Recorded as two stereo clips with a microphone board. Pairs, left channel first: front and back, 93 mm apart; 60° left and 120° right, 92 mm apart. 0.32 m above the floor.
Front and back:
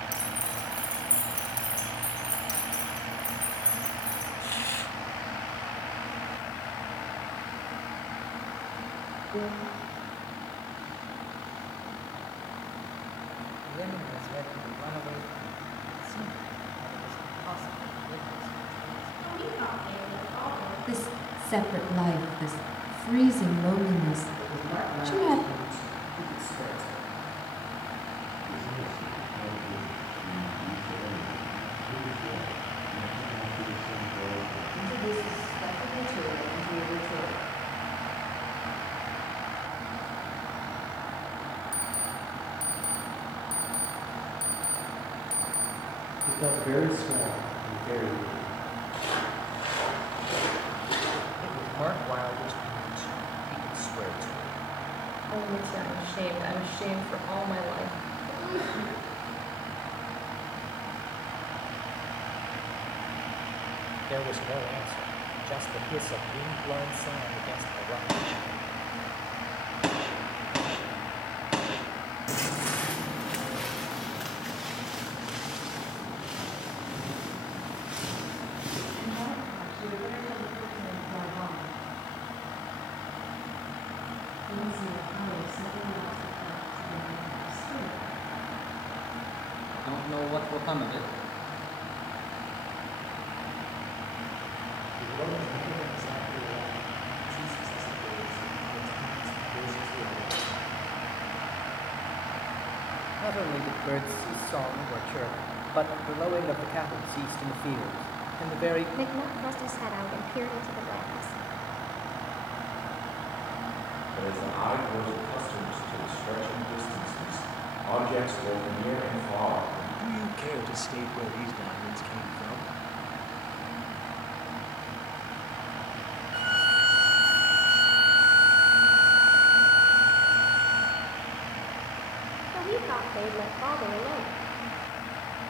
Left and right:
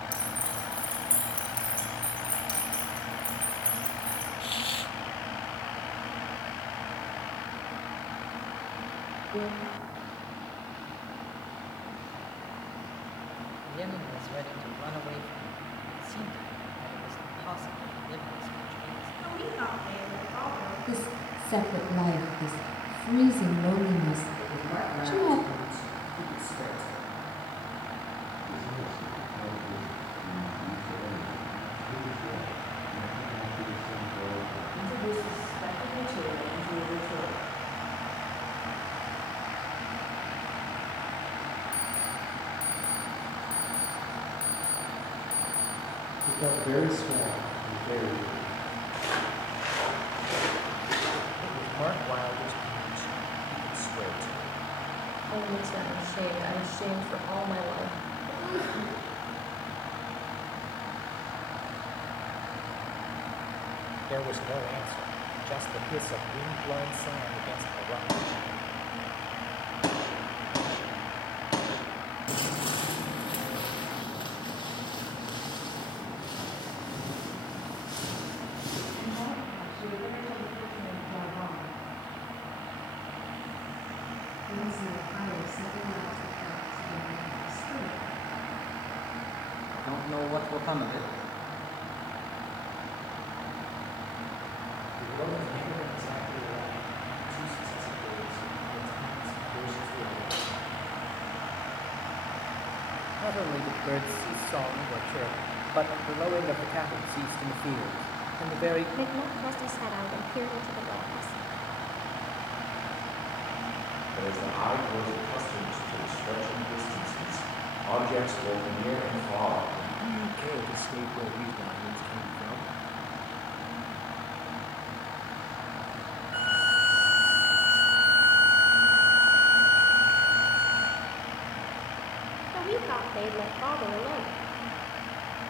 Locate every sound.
0.1 s keys jangling: 30° left, 4 m
4.4 s a hiss: 60° left, 0.6 m
9.3 s a piano: 30° left, 3.5 m
13.7 s a man speaking: 145° left, 1.6 m
19.2 s a woman speaking: 15° right, 3 m
20.9 s a woman speaking: 85° left, 1.9 m
24.4 s a woman speaking: 125° left, 6 m
28.4 s a man speaking: 120° left, 3.5 m
34.7 s a woman speaking: 45° left, 7.5 m
41.7 s an alarm: 165° left, 3 m
46.3 s a man speaking: 110° left, 5.5 m
48.9 s footsteps: 5° left, 9 m; by 51.3 s 10° left, 8 m
51.4 s a woman speaking: 110° left, 1.6 m
55.3 s a woman speaking: 125° right, 1.5 m
58.3 s a sneeze: 175° left, 2.5 m
64.1 s a man speaking: 120° left, 0.9 m
68.1 s a gunshot: 100° left, 1.1 m
72.3 s footsteps: 55° left, 0.9 m; by 79.2 s 105° left, 5.5 m
79.0 s a woman speaking: 110° left, 2.5 m
84.5 s a woman speaking: 20° right, 3 m
89.7 s a man speaking: 5° left, 1.7 m
95.0 s a man speaking: 125° left, 9.5 m
100.3 s typing on a keyboard: 30° left, 8 m
103.2 s a man speaking: 60° right, 1.1 m
109.0 s a woman speaking: 145° right, 1.2 m
114.2 s a man speaking: 5° left, 7.5 m
120.0 s a man speaking: 85° right, 0.9 m
126.3 s a violin: 175° left, 2.5 m
132.5 s a woman speaking: 130° left, 1.0 m